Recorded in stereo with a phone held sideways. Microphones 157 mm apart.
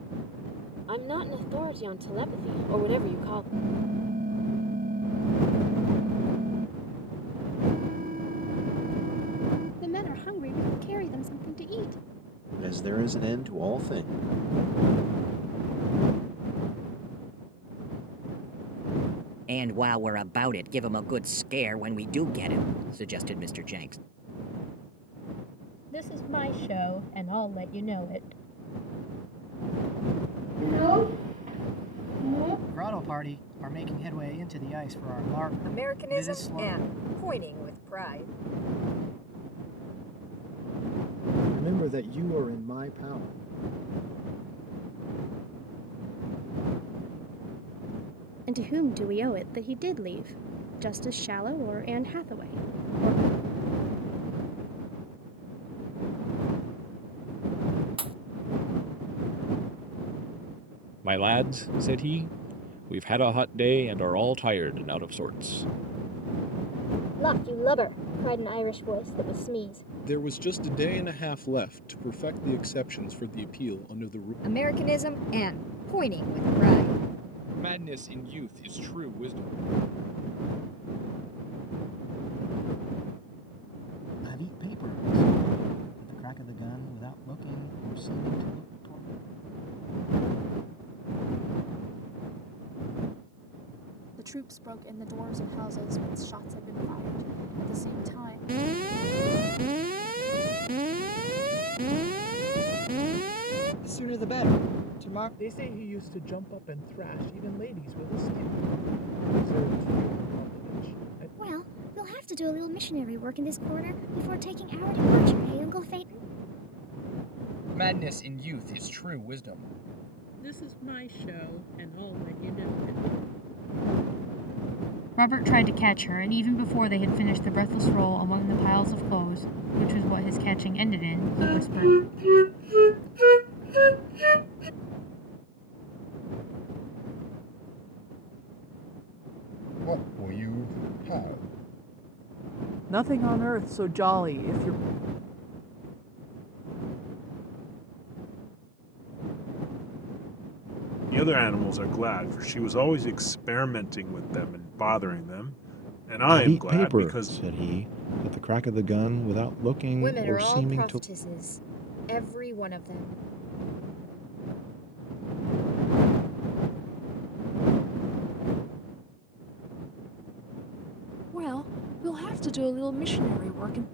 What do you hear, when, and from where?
0.9 s a woman speaking: 40° right (ahead or behind)
3.5 s typing on a keyboard: 70° right (ahead or behind)
9.8 s a woman speaking: 70° left (ahead or behind)
12.6 s a man speaking: 35° right (ahead or behind)
19.5 s a man speaking: 65° right (ahead or behind)
25.9 s a woman speaking: 55° left (ahead or behind)
30.6 s a child speaking: 55° right (ahead or behind)
32.7 s a man speaking: centre (ahead or behind)
35.6 s a woman speaking: 15° left (ahead or behind)
41.5 s a man speaking: 50° right (ahead or behind)
48.5 s a woman speaking: 75° right (ahead or behind)
58.0 s a pop: 35° right (ahead or behind)
61.0 s a man speaking: 60° right (ahead or behind)
67.2 s a woman speaking: 35° left (ahead or behind)
70.1 s a man speaking: 70° left (ahead or behind)
74.4 s a woman speaking: 75° left (ahead or behind)
77.6 s a man speaking: 50° right (ahead or behind)
84.2 s a man speaking: 30° left (ahead or behind)
94.2 s a woman speaking: 20° right (ahead or behind)
98.5 s an alarm: 70° right (ahead or behind)
103.8 s a woman speaking: 40° left (ahead or behind)
105.4 s a woman speaking: 70° left (ahead or behind)
111.4 s a woman speaking: 70° right (ahead or behind)
117.7 s a man speaking: 85° right
120.4 s a woman speaking: 65° left (ahead or behind)
125.2 s a woman speaking: 65° left (ahead or behind)
131.4 s a flute: 80° right
139.8 s a man speaking: 70° left (ahead or behind)
142.9 s a woman speaking: 20° right (ahead or behind)
151.1 s a man speaking: 20° left (ahead or behind)
156.3 s a man speaking: 50° right (ahead or behind)
160.0 s a woman speaking: 85° left
171.3 s a woman speaking: centre (ahead or behind)